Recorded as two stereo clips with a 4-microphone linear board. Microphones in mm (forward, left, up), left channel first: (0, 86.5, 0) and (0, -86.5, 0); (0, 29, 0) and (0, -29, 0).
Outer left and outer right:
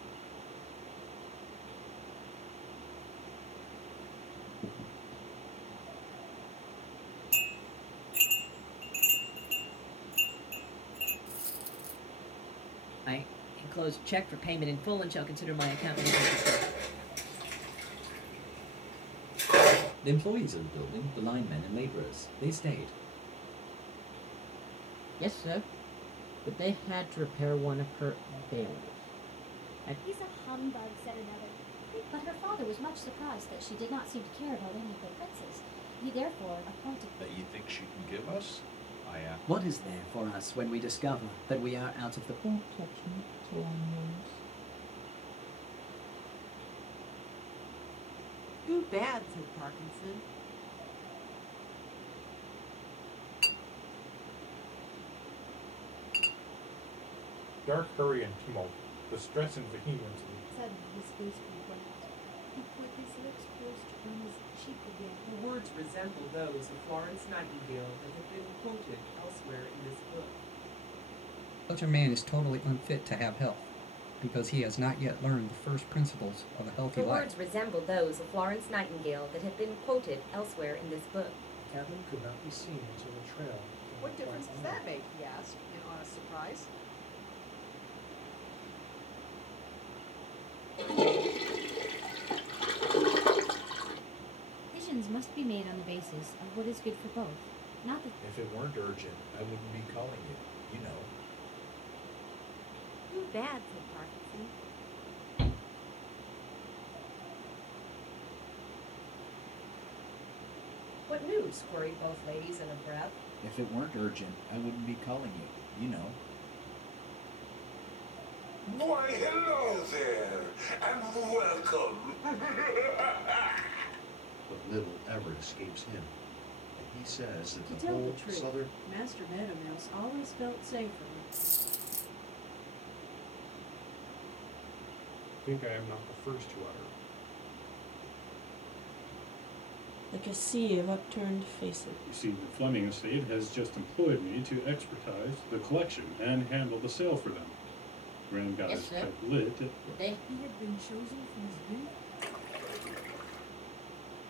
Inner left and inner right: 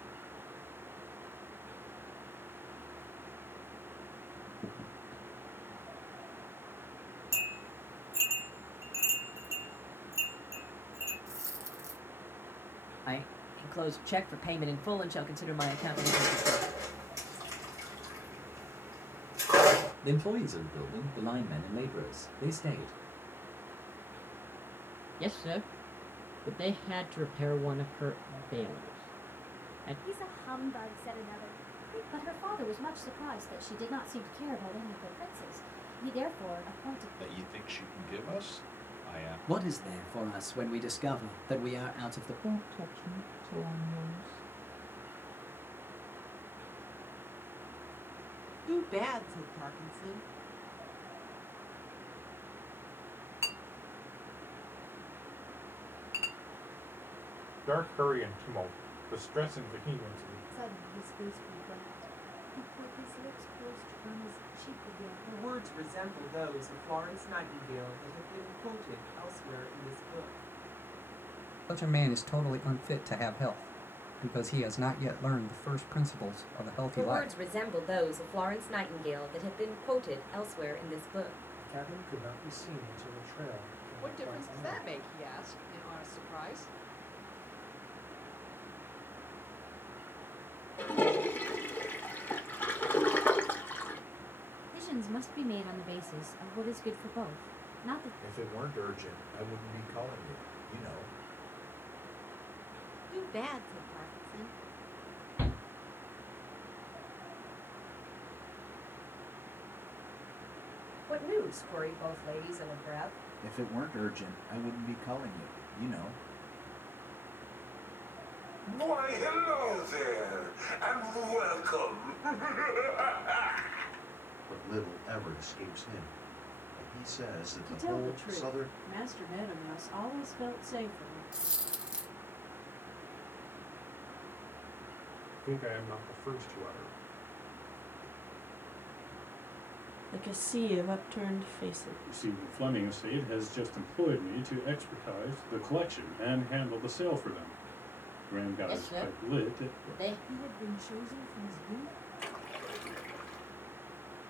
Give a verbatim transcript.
I enclose check for payment in full and shall consider my account. The employees of the building, the linemen and labourers, they stayed. Yes, sir. But they had to repair one of her balers. And he's a humbug, said another. But her father was much surprised that she did not seem to care about any of the princes. He therefore appointed... That you think she can give us? I am. What is there for us when we discover that we are out of the... Don't touch me, Thomas. Too bad, said Parkinson. Dark hurry and tumult, the stress and vehemence. Suddenly his face grew bright. He put his lips close to Irma's cheek again. The words resemble those of Florence Nightingale that have been quoted elsewhere in this book. Such a man is totally unfit to have health, because he has not yet learned the first principles of a healthy life. The words resemble those of Florence Nightingale that have been quoted elsewhere in this book. Catherine could not be seen until the trail. What difference does that make, he asked, in honest surprise. Decisions must be made on the basis of what is good for both. Not that if it weren't urgent, I wouldn't be calling you, you know. Too bad, said Parkinson. What news? Queried both ladies in a breath. If it weren't urgent, I wouldn't be calling you, you know. Why, hello there, and welcome. But little ever escapes him. And he says that the whole the southern... Master Meadowmouse always felt safer. I think I am not the first to utter. Like a sea of upturned faces. You see, the Fleming estate has just employed me to expertise the collection and handle the sale for them. Graham got yes, his pipe lit. They... He had been chosen from his youth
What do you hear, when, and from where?
4.5 s a crack: 30° right (ahead or behind), 1.3 m
7.3 s a bell: 65° right (ahead or behind), 2 m
11.3 s a dropped coin: 65° right (ahead or behind), 0.7 m
13.1 s a man speaking: 60° left (ahead or behind), 0.8 m
15.6 s cutlery clinking: 80° right, 1.5 m
20.0 s a man speaking: 60° right (ahead or behind), 1.5 m
25.2 s a man speaking: 20° right (ahead or behind), 0.5 m
30.1 s a woman speaking: 40° left (ahead or behind), 0.7 m
32.1 s a woman speaking: 35° right (ahead or behind), 1.6 m
37.2 s a man speaking: centre (ahead or behind), 1.0 m
39.5 s a man speaking: 5° right (ahead or behind), 0.9 m
42.4 s a woman speaking: 50° right (ahead or behind), 0.7 m
48.7 s a woman speaking: centre (ahead or behind), 0.9 m
53.4 s a clink: 60° right (ahead or behind), 0.7 m
57.7 s a man speaking: 70° right (ahead or behind), 1.8 m
60.5 s a woman speaking: 50° right (ahead or behind), 1.7 m
65.3 s a woman speaking: 65° right (ahead or behind), 2.5 m
71.7 s a man speaking: 60° left (ahead or behind), 0.7 m
77.0 s a woman speaking: centre (ahead or behind), 1.2 m
81.6 s a man speaking: 60° right (ahead or behind), 2.5 m
84.0 s a woman speaking: 15° left (ahead or behind), 1.0 m
90.8 s a toilet flushing: 35° left (ahead or behind), 0.6 m
94.7 s a woman speaking: 45° right (ahead or behind), 0.7 m
98.2 s a man speaking: 55° right (ahead or behind), 2 m
103.1 s a woman speaking: 10° left (ahead or behind), 0.5 m
105.4 s a shout: 45° right (ahead or behind), 1.7 m
111.1 s a woman speaking: 55° right (ahead or behind), 2.5 m
113.4 s a man speaking: 45° right (ahead or behind), 1.5 m
118.7 s laughter: 45° right (ahead or behind), 1.7 m
124.5 s a man speaking: 70° right (ahead or behind), 2.5 m
127.7 s a woman speaking: 70° right (ahead or behind), 2.5 m
131.3 s a dropped coin: 15° right (ahead or behind), 0.6 m
135.4 s a man speaking: 50° right (ahead or behind), 2.5 m
140.1 s a woman speaking: 30° right (ahead or behind), 0.9 m
142.1 s a man speaking: 65° right (ahead or behind), 2 m
148.7 s a man speaking: 65° right (ahead or behind), 2.5 m
150.3 s a woman speaking: 65° right (ahead or behind), 1.4 m
152.2 s a splash: 20° left (ahead or behind), 1.0 m